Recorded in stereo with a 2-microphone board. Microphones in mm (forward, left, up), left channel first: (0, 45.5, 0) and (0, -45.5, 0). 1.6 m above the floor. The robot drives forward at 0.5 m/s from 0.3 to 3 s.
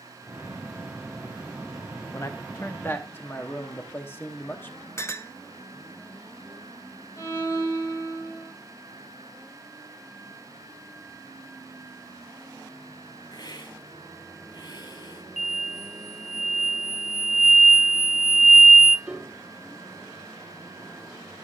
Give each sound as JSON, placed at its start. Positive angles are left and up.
{"t": 2.1, "sound": "a man speaking", "side_deg": 35, "distance_m": 0.8}
{"t": 5.0, "sound": "a clink", "side_deg": 30, "distance_m": 0.7}
{"t": 7.2, "sound": "a violin", "side_deg": 40, "distance_m": 4.0}
{"t": 13.3, "sound": "a hiss", "side_deg": 50, "distance_m": 3.5}
{"t": 15.4, "sound": "an explosion", "side_deg": -5, "distance_m": 0.7}
{"t": 19.1, "sound": "a piano", "side_deg": -10, "distance_m": 4.5}